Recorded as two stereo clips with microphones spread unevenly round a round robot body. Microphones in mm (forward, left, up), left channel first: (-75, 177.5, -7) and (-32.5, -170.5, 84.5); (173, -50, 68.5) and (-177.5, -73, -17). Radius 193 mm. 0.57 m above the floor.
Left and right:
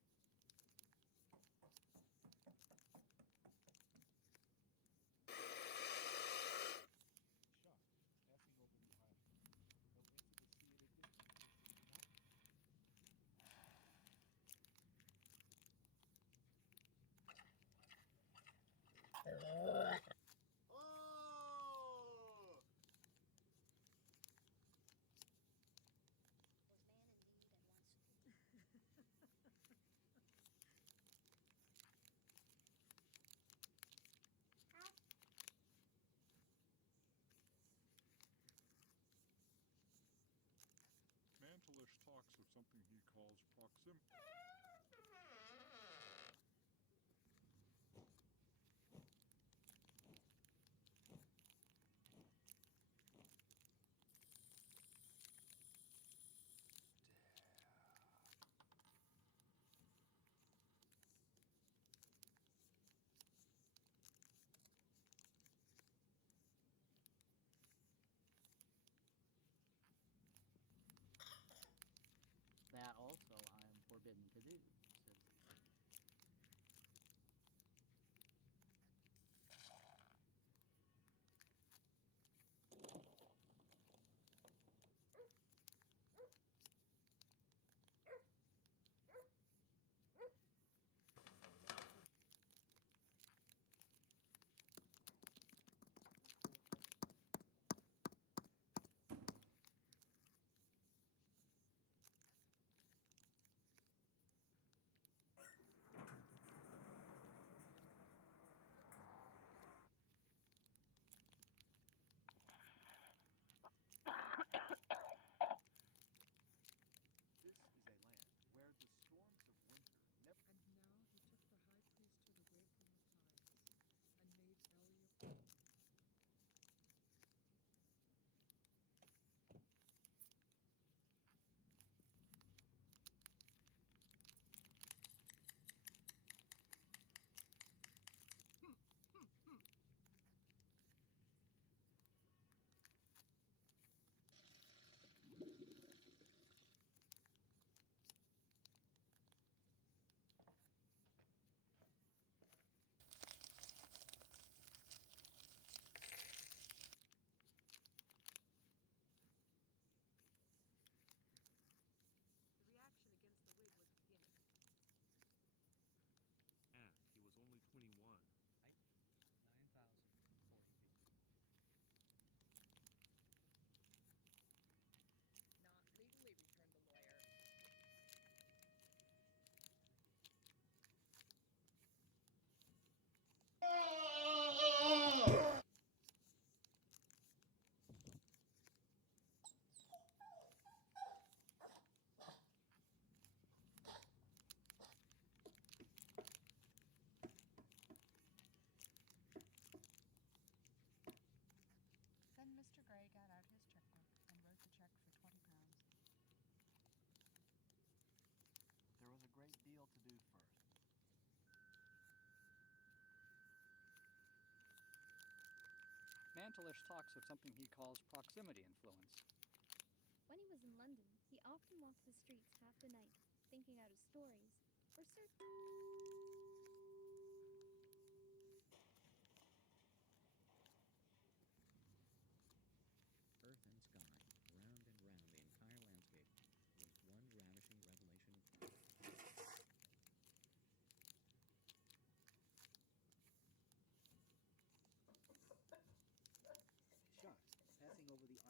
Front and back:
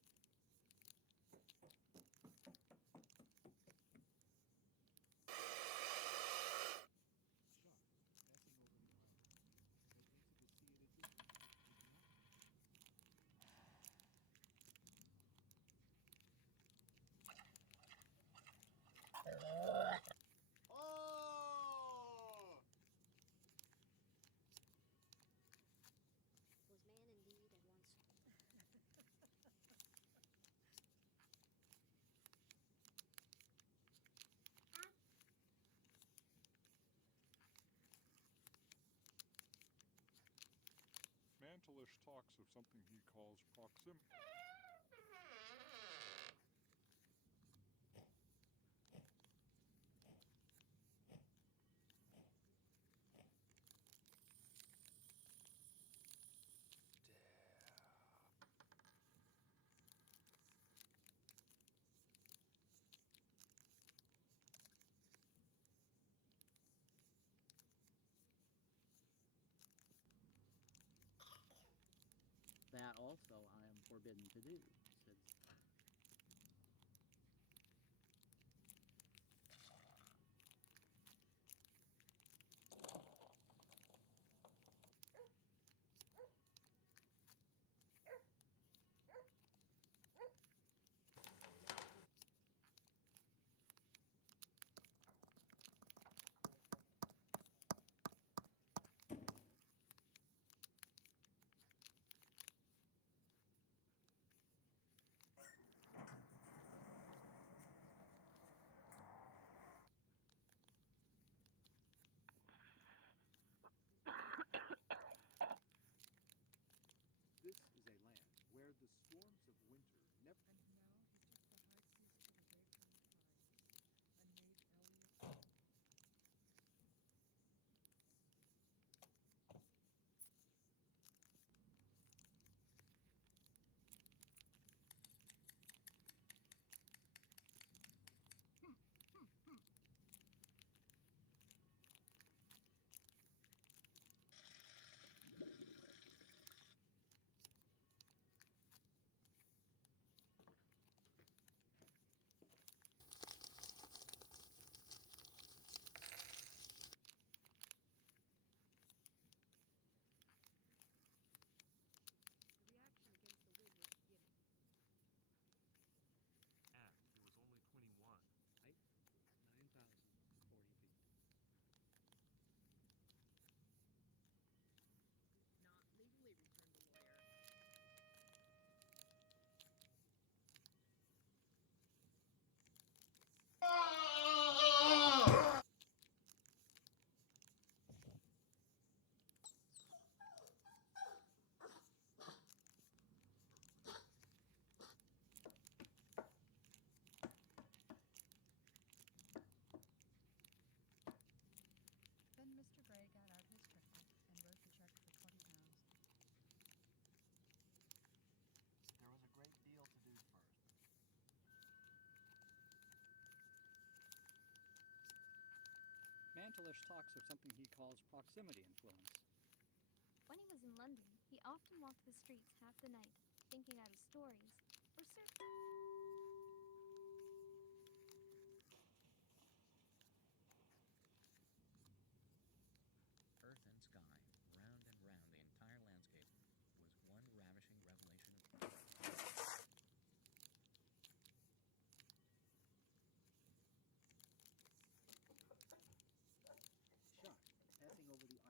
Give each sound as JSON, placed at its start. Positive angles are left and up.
{"t": 1.3, "sound": "running footsteps", "azimuth_deg": -110}
{"t": 5.3, "sound": "breathing", "azimuth_deg": 165}
{"t": 7.5, "sound": "a man speaking", "azimuth_deg": 60}
{"t": 11.0, "sound": "a dropped coin", "azimuth_deg": -30}
{"t": 13.2, "sound": "a whoosh", "azimuth_deg": 90}
{"t": 17.3, "sound": "chewing", "azimuth_deg": 160}
{"t": 19.1, "sound": "cutlery clinking", "azimuth_deg": -105}
{"t": 20.7, "sound": "a shout", "azimuth_deg": -20}
{"t": 26.7, "sound": "a woman speaking", "azimuth_deg": -95}
{"t": 28.1, "sound": "a giggle", "azimuth_deg": 155}
{"t": 34.7, "sound": "a child speaking", "azimuth_deg": -115}
{"t": 41.4, "sound": "a man speaking", "azimuth_deg": -120}
{"t": 44.1, "sound": "a squeak", "azimuth_deg": -175}
{"t": 47.9, "sound": "a whoosh", "azimuth_deg": 15}
{"t": 54.1, "sound": "keys jangling", "azimuth_deg": 155}
{"t": 57.0, "sound": "whispering", "azimuth_deg": -95}
{"t": 58.4, "sound": "a dropped coin", "azimuth_deg": -120}
{"t": 64.5, "sound": "a camera shutter", "azimuth_deg": -5}
{"t": 71.2, "sound": "a cough", "azimuth_deg": 80}
{"t": 72.7, "sound": "a man speaking", "azimuth_deg": -60}
{"t": 75.4, "sound": "a microwave", "azimuth_deg": 40}
{"t": 79.2, "sound": "a splash", "azimuth_deg": 70}
{"t": 82.7, "sound": "a door slam", "azimuth_deg": -10}
{"t": 85.1, "sound": "a dog barking", "azimuth_deg": -150}
{"t": 91.2, "sound": "a crack", "azimuth_deg": 40}
{"t": 94.8, "sound": "typing on a keyboard", "azimuth_deg": 165}
{"t": 99.1, "sound": "a squeak", "azimuth_deg": -75}
{"t": 105.4, "sound": "a sliding door", "azimuth_deg": 45}
{"t": 112.3, "sound": "a cough", "azimuth_deg": 125}
{"t": 117.4, "sound": "a man speaking", "azimuth_deg": -70}
{"t": 120.5, "sound": "a woman speaking", "azimuth_deg": 140}
{"t": 125.2, "sound": "a door slam", "azimuth_deg": -15}
{"t": 130.2, "sound": "keys jangling", "azimuth_deg": -80}
{"t": 134.9, "sound": "scissors", "azimuth_deg": 75}
{"t": 138.6, "sound": "laughter", "azimuth_deg": 60}
{"t": 144.3, "sound": "a toilet flushing", "azimuth_deg": -5}
{"t": 150.4, "sound": "footsteps", "azimuth_deg": -45}
{"t": 153.0, "sound": "crumpling", "azimuth_deg": -80}
{"t": 155.9, "sound": "a dropped coin", "azimuth_deg": 165}
{"t": 162.6, "sound": "a woman speaking", "azimuth_deg": 110}
{"t": 166.7, "sound": "a man speaking", "azimuth_deg": 165}
{"t": 168.6, "sound": "a man speaking", "azimuth_deg": -45}
{"t": 175.6, "sound": "a woman speaking", "azimuth_deg": 65}
{"t": 176.9, "sound": "a trumpet", "azimuth_deg": 150}
{"t": 183.6, "sound": "a scream", "azimuth_deg": -5}
{"t": 187.8, "sound": "a thud", "azimuth_deg": 15}
{"t": 189.4, "sound": "a dog barking", "azimuth_deg": -45}
{"t": 195.4, "sound": "knocking", "azimuth_deg": -5}
{"t": 202.4, "sound": "a woman speaking", "azimuth_deg": 60}
{"t": 208.9, "sound": "a man speaking", "azimuth_deg": -175}
{"t": 211.5, "sound": "a flute", "azimuth_deg": -25}
{"t": 216.3, "sound": "a man speaking", "azimuth_deg": 160}
{"t": 220.3, "sound": "a woman speaking", "azimuth_deg": -5}
{"t": 225.4, "sound": "a clink", "azimuth_deg": -15}
{"t": 228.7, "sound": "crushing", "azimuth_deg": 130}
{"t": 233.4, "sound": "a man speaking", "azimuth_deg": -10}
{"t": 238.5, "sound": "crushing", "azimuth_deg": -5}
{"t": 245.1, "sound": "laughter", "azimuth_deg": 55}
{"t": 247.1, "sound": "a man speaking", "azimuth_deg": 65}